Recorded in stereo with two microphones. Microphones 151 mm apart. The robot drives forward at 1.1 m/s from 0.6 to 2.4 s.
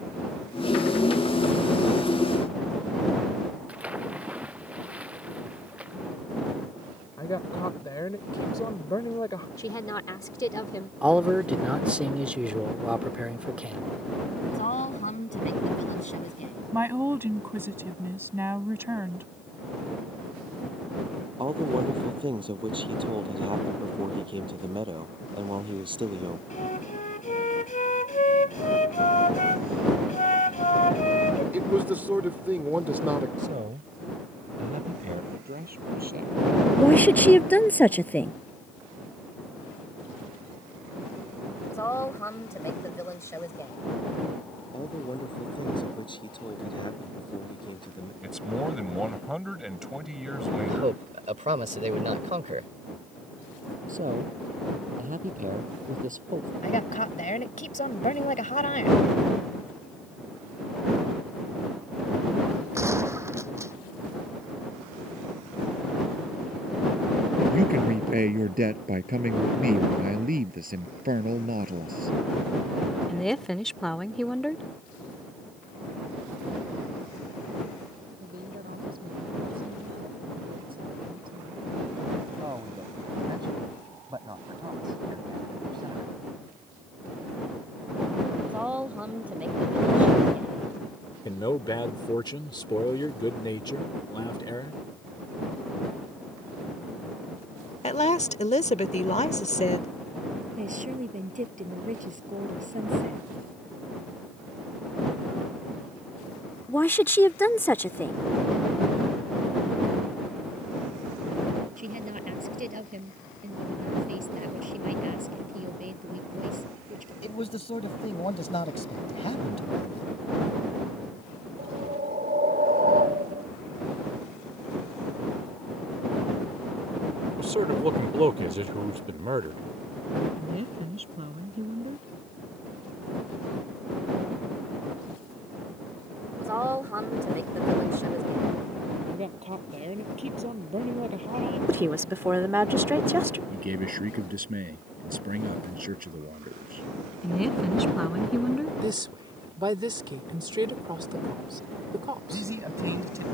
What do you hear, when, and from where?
3.7 s a splash: 10° right (ahead or behind)
7.2 s a woman speaking: 30° left (ahead or behind)
9.6 s a woman speaking: 25° left (ahead or behind)
11.0 s a man speaking: 10° right (ahead or behind)
14.4 s a woman speaking: 50° left (ahead or behind)
16.7 s a woman speaking: 15° right (ahead or behind)
21.4 s a man speaking: 30° right (ahead or behind)
26.5 s a flute: 60° left (ahead or behind)
31.5 s a man speaking: 10° right (ahead or behind)
33.4 s a man speaking: 60° right (ahead or behind)
35.3 s a man speaking: 85° right
36.8 s a woman speaking: 10° left (ahead or behind)
41.6 s a woman speaking: 20° left (ahead or behind)
44.7 s a man speaking: 30° left (ahead or behind)
48.2 s a man speaking: centre (ahead or behind)
50.7 s a man speaking: 50° right (ahead or behind)
53.9 s a man speaking: 60° right (ahead or behind)
56.6 s a woman speaking: 60° left (ahead or behind)
62.8 s a gunshot: 15° right (ahead or behind)
67.5 s a man speaking: 65° right (ahead or behind)
73.1 s a woman speaking: 5° left (ahead or behind)
78.2 s a woman speaking: 75° right (ahead or behind)
82.4 s a man speaking: 30° right (ahead or behind)
88.4 s a woman speaking: 10° right (ahead or behind)
91.2 s a man speaking: 30° left (ahead or behind)
97.8 s a woman speaking: 45° left (ahead or behind)
100.6 s a woman speaking: 55° right (ahead or behind)
106.7 s a woman speaking: 15° left (ahead or behind)
111.8 s a woman speaking: 60° right (ahead or behind)
117.2 s a man speaking: 40° left (ahead or behind)
121.6 s a whoosh: 70° right (ahead or behind)
127.4 s a man speaking: 40° right (ahead or behind)
130.4 s a woman speaking: 40° right (ahead or behind)
136.3 s a woman speaking: 15° right (ahead or behind)
139.1 s a woman speaking: 45° right (ahead or behind)
141.7 s a woman speaking: 15° right (ahead or behind)
143.5 s a man speaking: 70° right (ahead or behind)
147.2 s a woman speaking: centre (ahead or behind)
148.8 s a woman speaking: 30° right (ahead or behind)
152.3 s a man speaking: 20° right (ahead or behind)